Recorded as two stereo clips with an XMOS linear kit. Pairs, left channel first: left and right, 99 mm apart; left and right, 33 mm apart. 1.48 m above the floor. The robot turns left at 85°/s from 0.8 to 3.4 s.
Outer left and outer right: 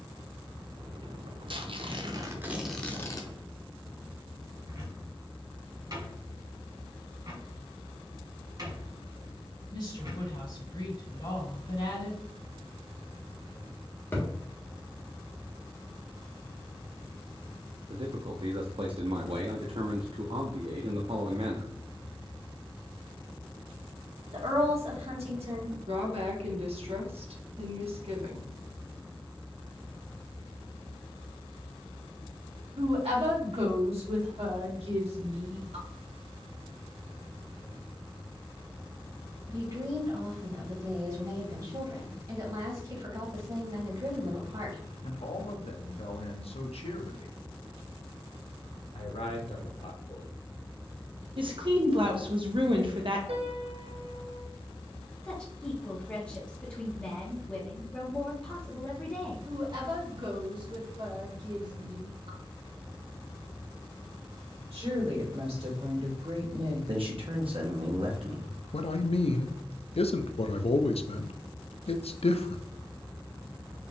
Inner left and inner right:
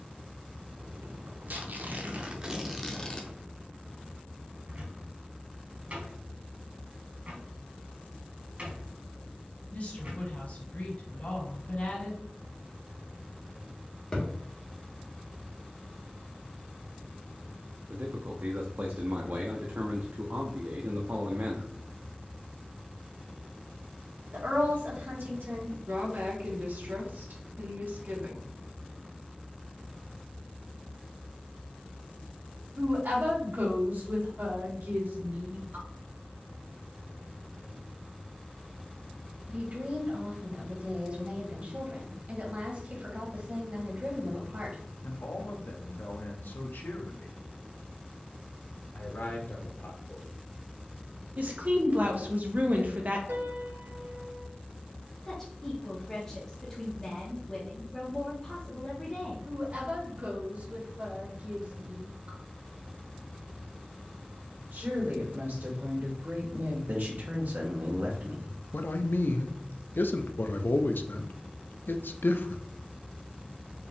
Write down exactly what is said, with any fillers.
Mister Woodhouse agreed to it all, but added, "The difficulty thus placed in my way I determined to obviate in the following manner. The Earls of Huntington draw back in distrust and misgiving. Whoever goes with her gives me up." He dreamed often of the days when they had been children, and at last he forgot the thing that had driven them apart. And all of them fell in so cheerily. I arrived on the platform. His clean blouse was ruined for that. Such equal friendships between men, women, grow more possible every day. Whoever goes with her gives me up. Surely it must have learned a great many. Then she turned suddenly and left me. What I mean isn't what I've always been. It's different.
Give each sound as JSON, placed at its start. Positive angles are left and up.
{"t": 1.5, "sound": "tearing paper", "azimuth_deg": -75, "distance_m": 0.8}
{"t": 4.7, "sound": "a cupboard door", "side_deg": -45, "distance_m": 1.8}
{"t": 9.7, "sound": "a woman speaking", "side_deg": 50, "distance_m": 2.5}
{"t": 14.1, "sound": "a thud", "side_deg": 25, "distance_m": 1.6}
{"t": 17.9, "sound": "a man speaking", "side_deg": -65, "distance_m": 0.6}
{"t": 24.3, "sound": "a woman speaking", "side_deg": -80, "distance_m": 1.6}
{"t": 25.9, "sound": "a woman speaking", "side_deg": -75, "distance_m": 1.5}
{"t": 32.8, "sound": "a woman speaking", "side_deg": -85, "distance_m": 1.9}
{"t": 39.5, "sound": "a woman speaking", "side_deg": -55, "distance_m": 1.2}
{"t": 45.0, "sound": "a man speaking", "side_deg": 75, "distance_m": 0.9}
{"t": 49.0, "sound": "a man speaking", "side_deg": 75, "distance_m": 1.2}
{"t": 51.4, "sound": "a woman speaking", "side_deg": -55, "distance_m": 1.1}
{"t": 53.3, "sound": "a piano", "side_deg": -70, "distance_m": 0.8}
{"t": 55.2, "sound": "a woman speaking", "side_deg": 20, "distance_m": 1.3}
{"t": 59.5, "sound": "a woman speaking", "side_deg": -50, "distance_m": 1.7}
{"t": 64.7, "sound": "a woman speaking", "side_deg": -75, "distance_m": 2.0}
{"t": 66.9, "sound": "a man speaking", "side_deg": -65, "distance_m": 0.8}
{"t": 68.7, "sound": "a man speaking", "side_deg": 80, "distance_m": 0.5}